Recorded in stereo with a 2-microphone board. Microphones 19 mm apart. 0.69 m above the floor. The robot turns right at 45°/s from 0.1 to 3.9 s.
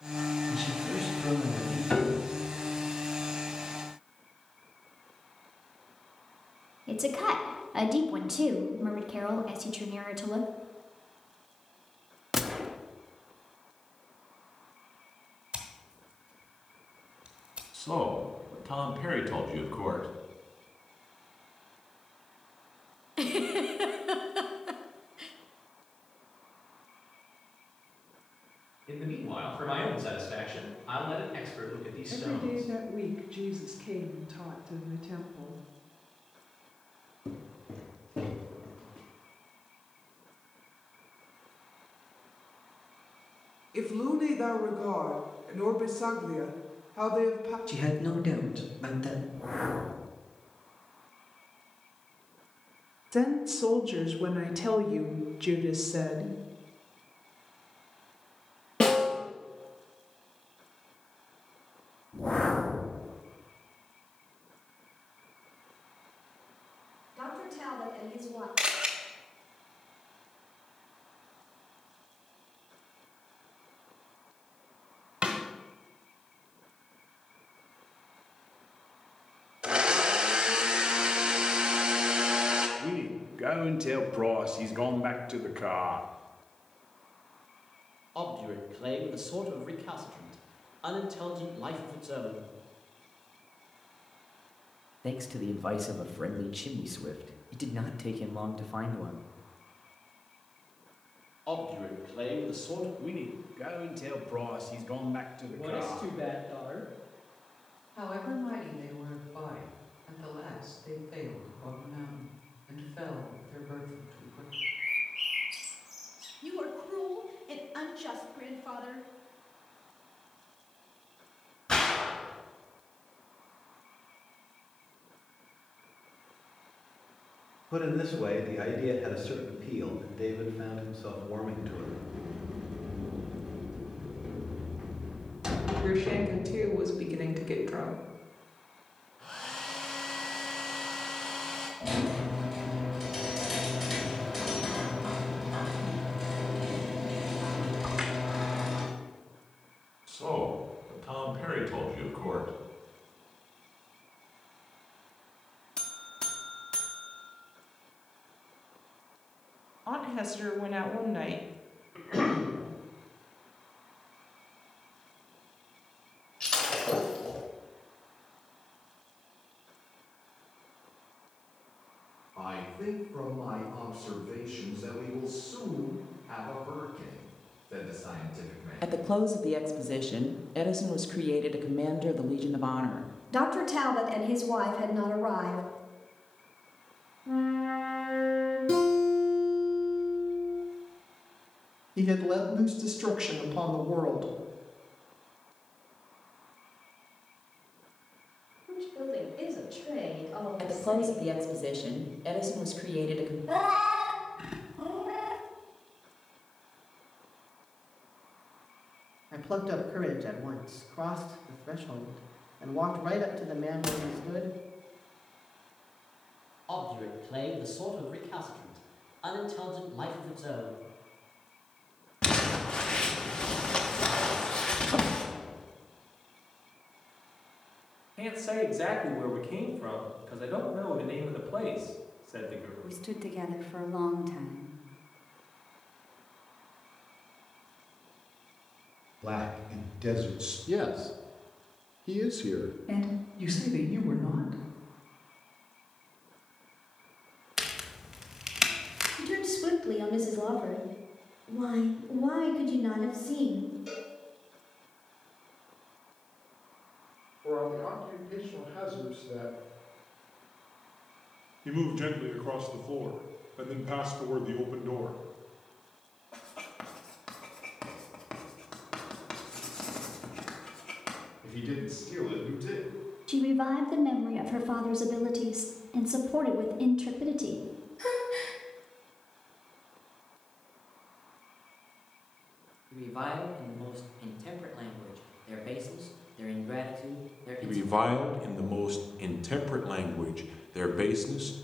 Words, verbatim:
Als je first drum ready. It's a cut. A deep one, too, murmured Carol as he drew nearer to look. So, what Tom Perry told you, of course. In the meanwhile, for my own satisfaction, I'll let an expert look at these stones. Every day that week, Jesus came and taught in the temple. If Lune thou regard, and orbe saglia, how they have passed. She had no doubt about that. Send soldiers when I tell you, Judas said. Doctor Talbot and his wife. Go and tell Price he's gone back to the car. Obdurate claim with a sort of recalcitrant, unintelligent life of its own. Thanks to the advice of a friendly chimney swift, it did not take him long to find one. Obdurate claim with a sort of... Winnie, go and tell Price he's gone back to the car. Well, it's too bad, daughter. However mighty they were of fight, at the last they failed above the mountain. And fell with their burden too quickly. You are cruel and unjust, grandfather. Put in this way, the idea had a certain appeal, and David found himself warming to it. Grushenka, too, was beginning to get drunk. So, what Tom Perry told you, of course. Aunt Hester went out one night. I think from my observations that we will soon have a hurricane, said the scientific man. At the close of the exposition, Edison was created a commander of the Legion of Honor. Doctor Talbot and his wife had not arrived. He had let loose destruction upon the world. Which building is a trade? Oh, at the close of the exposition, Edison was created a commander. I plucked up courage at once, crossed the threshold, and walked right up to the man where he stood. Obdurate clay with a sort of recalcitrant, unintelligent life of its own. Can't say exactly where we came from, because I don't know the name of the place, said the girl. We stood together for a long time. Black in deserts. Yes, he is here. And you say that you were not? He turned swiftly on Missus Lawford. Why, why could you not have seen? Or on the occupational hazards that... He moved gently across the floor, and then passed toward the open door. If you didn't steal it, who did? She revived the memory of her father's abilities, and supported with intrepidity. He reviled in the most intemperate language their bases, their ingratitude, their... He reviled in the most intemperate language their baseness,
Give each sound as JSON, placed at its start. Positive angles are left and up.
{"t": 0.5, "sound": "a man speaking", "azimuth_deg": -20, "distance_m": 1.5}
{"t": 1.9, "sound": "a piano", "side_deg": 50, "distance_m": 0.8}
{"t": 6.9, "sound": "a woman speaking", "side_deg": -15, "distance_m": 0.8}
{"t": 12.3, "sound": "a gunshot", "side_deg": -10, "distance_m": 0.5}
{"t": 15.5, "sound": "scissors", "side_deg": -80, "distance_m": 1.1}
{"t": 17.7, "sound": "a man speaking", "side_deg": 20, "distance_m": 1.1}
{"t": 23.2, "sound": "a giggle", "side_deg": -30, "distance_m": 0.5}
{"t": 28.9, "sound": "a man speaking", "side_deg": 70, "distance_m": 2.0}
{"t": 32.1, "sound": "a woman speaking", "side_deg": -45, "distance_m": 0.8}
{"t": 37.2, "sound": "footsteps", "side_deg": 60, "distance_m": 1.3}
{"t": 43.7, "sound": "a woman speaking", "side_deg": 15, "distance_m": 1.4}
{"t": 47.7, "sound": "a man speaking", "side_deg": 65, "distance_m": 1.1}
{"t": 49.3, "sound": "a whoosh", "side_deg": 25, "distance_m": 0.9}
{"t": 53.1, "sound": "a woman speaking", "side_deg": -15, "distance_m": 0.6}
{"t": 58.8, "sound": "a snare drum", "side_deg": 60, "distance_m": 3.5}
{"t": 62.1, "sound": "a whoosh", "side_deg": 60, "distance_m": 0.9}
{"t": 67.2, "sound": "a woman speaking", "side_deg": 15, "distance_m": 2.0}
{"t": 68.6, "sound": "a camera shutter", "side_deg": -55, "distance_m": 0.9}
{"t": 75.2, "sound": "a snare drum", "side_deg": -75, "distance_m": 1.1}
{"t": 79.6, "sound": "a blender", "side_deg": -60, "distance_m": 0.9}
{"t": 82.8, "sound": "a man speaking", "side_deg": -45, "distance_m": 0.6}
{"t": 88.2, "sound": "a man speaking", "side_deg": -25, "distance_m": 0.9}
{"t": 95.0, "sound": "a man speaking", "side_deg": -5, "distance_m": 0.6}
{"t": 101.5, "sound": "a man speaking", "side_deg": 45, "distance_m": 1.5}
{"t": 103.0, "sound": "a man speaking", "side_deg": 20, "distance_m": 0.9}
{"t": 105.5, "sound": "a woman speaking", "side_deg": 35, "distance_m": 0.8}
{"t": 108.0, "sound": "a woman speaking", "side_deg": 75, "distance_m": 3.0}
{"t": 114.5, "sound": "a bird", "side_deg": -5, "distance_m": 1.4}
{"t": 116.4, "sound": "a woman speaking", "side_deg": 10, "distance_m": 1.3}
{"t": 121.7, "sound": "a gunshot", "side_deg": 50, "distance_m": 2.5}
{"t": 127.7, "sound": "a man speaking", "side_deg": 50, "distance_m": 1.6}
{"t": 131.6, "sound": "a sliding door", "side_deg": -35, "distance_m": 1.3}
{"t": 135.8, "sound": "a woman speaking", "side_deg": -10, "distance_m": 1.4}
{"t": 139.2, "sound": "a hair dryer", "side_deg": 50, "distance_m": 2.0}
{"t": 141.8, "sound": "a squeak", "side_deg": 5, "distance_m": 2.5}
{"t": 147.8, "sound": "a crack", "side_deg": -35, "distance_m": 1.2}
{"t": 150.1, "sound": "a man speaking", "side_deg": 0, "distance_m": 2.5}
{"t": 155.8, "sound": "a buzzer", "side_deg": 55, "distance_m": 0.7}
{"t": 159.9, "sound": "a woman speaking", "side_deg": -15, "distance_m": 0.8}
{"t": 161.9, "sound": "a cough", "side_deg": 20, "distance_m": 2.0}
{"t": 166.4, "sound": "breaking glass", "side_deg": 55, "distance_m": 1.7}
{"t": 172.3, "sound": "a man speaking", "side_deg": 20, "distance_m": 2.5}
{"t": 178.8, "sound": "a woman speaking", "side_deg": 30, "distance_m": 0.5}
{"t": 183.3, "sound": "a woman speaking", "side_deg": -10, "distance_m": 1.2}
{"t": 187.3, "sound": "a flute", "side_deg": 35, "distance_m": 1.8}
{"t": 188.7, "sound": "a guitar", "side_deg": 75, "distance_m": 2.0}
{"t": 192.0, "sound": "a woman speaking", "side_deg": -30, "distance_m": 1.0}
{"t": 198.7, "sound": "a woman speaking", "side_deg": 25, "distance_m": 2.5}
{"t": 200.6, "sound": "a woman speaking", "side_deg": 25, "distance_m": 1.2}
{"t": 203.5, "sound": "a cat meowing", "side_deg": -35, "distance_m": 0.6}
{"t": 209.3, "sound": "a man speaking", "side_deg": 15, "distance_m": 1.1}
{"t": 213.8, "sound": "a gunshot", "side_deg": -30, "distance_m": 0.8}
{"t": 216.7, "sound": "a man speaking", "side_deg": 50, "distance_m": 1.8}
{"t": 222.2, "sound": "crumpling", "side_deg": 65, "distance_m": 0.9}
{"t": 228.2, "sound": "a man speaking", "side_deg": 5, "distance_m": 1.6}
{"t": 232.8, "sound": "a woman speaking", "side_deg": 10, "distance_m": 0.7}
{"t": 239.2, "sound": "a man speaking", "side_deg": -45, "distance_m": 1.3}
{"t": 240.7, "sound": "a man speaking", "side_deg": -5, "distance_m": 0.6}
{"t": 242.9, "sound": "a woman speaking", "side_deg": 55, "distance_m": 1.7}
{"t": 247.6, "sound": "a crack", "side_deg": -15, "distance_m": 0.8}
{"t": 249.2, "sound": "a woman speaking", "side_deg": 45, "distance_m": 1.6}
{"t": 253.9, "sound": "a cowbell", "side_deg": -10, "distance_m": 2.0}
{"t": 257.4, "sound": "a man speaking", "side_deg": 65, "distance_m": 3.0}
{"t": 261.6, "sound": "a man speaking", "side_deg": -40, "distance_m": 1.0}
{"t": 266.3, "sound": "writing", "side_deg": 40, "distance_m": 1.0}
{"t": 271.4, "sound": "a man speaking", "side_deg": 60, "distance_m": 2.5}
{"t": 273.3, "sound": "a woman speaking", "side_deg": -40, "distance_m": 0.6}
{"t": 278.0, "sound": "a gasp", "side_deg": 75, "distance_m": 2.0}
{"t": 282.9, "sound": "a man speaking", "side_deg": 30, "distance_m": 1.0}
{"t": 287.6, "sound": "a man speaking", "side_deg": -5, "distance_m": 0.7}